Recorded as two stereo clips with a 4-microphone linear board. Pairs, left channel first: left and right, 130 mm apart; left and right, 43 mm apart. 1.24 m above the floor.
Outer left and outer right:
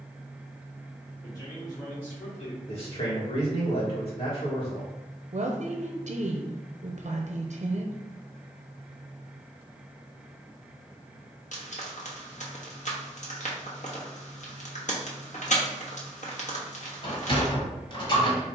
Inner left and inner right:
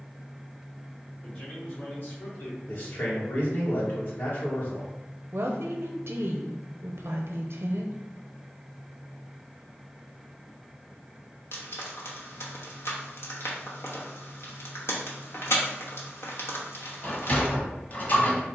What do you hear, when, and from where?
1.2 s a man speaking: 25° left (ahead or behind), 2 m; by 2.6 s 50° left (ahead or behind), 2.5 m
2.7 s a man speaking: 45° left (ahead or behind), 1.3 m
5.3 s a woman speaking: 60° right (ahead or behind), 0.5 m
11.5 s frying: 65° left (ahead or behind), 1.1 m
17.0 s a sliding door: 40° left (ahead or behind), 1.3 m